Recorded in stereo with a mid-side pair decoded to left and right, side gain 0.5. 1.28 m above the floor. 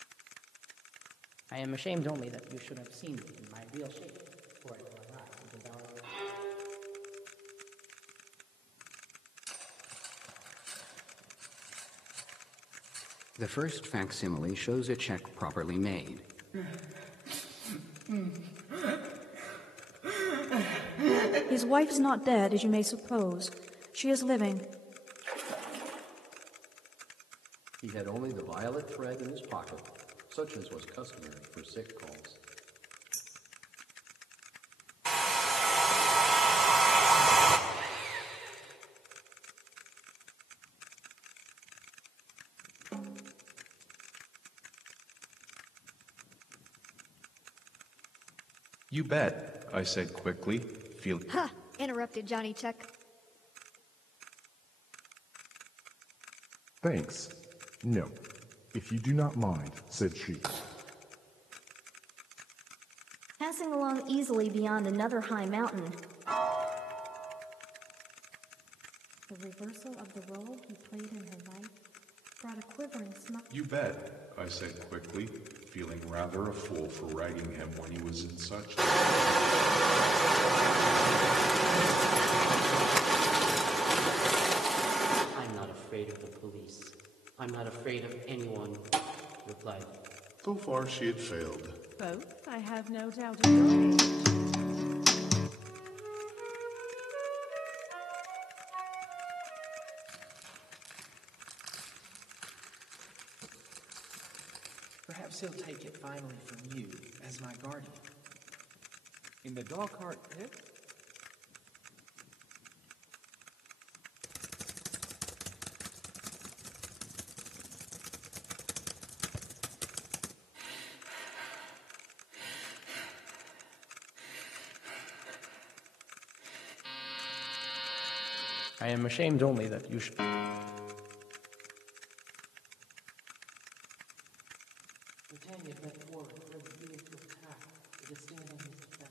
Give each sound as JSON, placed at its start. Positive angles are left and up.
{"t": 1.5, "sound": "a man speaking", "azimuth_deg": 40, "distance_m": 0.9}
{"t": 6.0, "sound": "a violin", "azimuth_deg": -65, "distance_m": 6.5}
{"t": 9.5, "sound": "cutlery clinking", "azimuth_deg": -25, "distance_m": 5.0}
{"t": 13.4, "sound": "a man speaking", "azimuth_deg": 20, "distance_m": 0.7}
{"t": 16.5, "sound": "crying", "azimuth_deg": -60, "distance_m": 2.0}
{"t": 21.5, "sound": "a woman speaking", "azimuth_deg": 10, "distance_m": 0.9}
{"t": 25.2, "sound": "a splash", "azimuth_deg": -60, "distance_m": 3.0}
{"t": 27.8, "sound": "a man speaking", "azimuth_deg": -55, "distance_m": 1.8}
{"t": 33.1, "sound": "hammering", "azimuth_deg": -70, "distance_m": 2.5}
{"t": 35.0, "sound": "a hair dryer", "azimuth_deg": -45, "distance_m": 3.0}
{"t": 37.7, "sound": "sawing", "azimuth_deg": -60, "distance_m": 4.0}
{"t": 42.9, "sound": "a snare drum", "azimuth_deg": -25, "distance_m": 1.3}
{"t": 48.9, "sound": "a man speaking", "azimuth_deg": -5, "distance_m": 1.3}
{"t": 51.3, "sound": "a woman speaking", "azimuth_deg": 25, "distance_m": 0.6}
{"t": 56.8, "sound": "a man speaking", "azimuth_deg": 0, "distance_m": 0.7}
{"t": 60.4, "sound": "writing", "azimuth_deg": -55, "distance_m": 3.0}
{"t": 63.4, "sound": "a woman speaking", "azimuth_deg": -45, "distance_m": 1.2}
{"t": 66.3, "sound": "a piano", "azimuth_deg": -50, "distance_m": 5.0}
{"t": 69.3, "sound": "a woman speaking", "azimuth_deg": -15, "distance_m": 1.7}
{"t": 73.5, "sound": "a man speaking", "azimuth_deg": -60, "distance_m": 2.5}
{"t": 78.8, "sound": "crushing", "azimuth_deg": -35, "distance_m": 2.5}
{"t": 85.3, "sound": "a woman speaking", "azimuth_deg": -60, "distance_m": 3.0}
{"t": 88.9, "sound": "a thud", "azimuth_deg": -70, "distance_m": 2.0}
{"t": 90.4, "sound": "a man speaking", "azimuth_deg": -10, "distance_m": 2.5}
{"t": 92.0, "sound": "a woman speaking", "azimuth_deg": 70, "distance_m": 0.6}
{"t": 93.4, "sound": "a guitar", "azimuth_deg": 20, "distance_m": 0.7}
{"t": 95.6, "sound": "a flute", "azimuth_deg": -50, "distance_m": 3.0}
{"t": 100.1, "sound": "tearing paper", "azimuth_deg": -40, "distance_m": 3.0}
{"t": 105.1, "sound": "a man speaking", "azimuth_deg": -35, "distance_m": 2.5}
{"t": 109.4, "sound": "a man speaking", "azimuth_deg": -40, "distance_m": 1.4}
{"t": 114.2, "sound": "typing on a keyboard", "azimuth_deg": 5, "distance_m": 0.7}
{"t": 120.5, "sound": "breathing", "azimuth_deg": -55, "distance_m": 2.5}
{"t": 126.8, "sound": "a buzzer", "azimuth_deg": 0, "distance_m": 1.7}
{"t": 128.8, "sound": "a man speaking", "azimuth_deg": 50, "distance_m": 0.7}
{"t": 130.2, "sound": "a piano", "azimuth_deg": 50, "distance_m": 1.5}
{"t": 135.3, "sound": "a woman speaking", "azimuth_deg": -65, "distance_m": 3.5}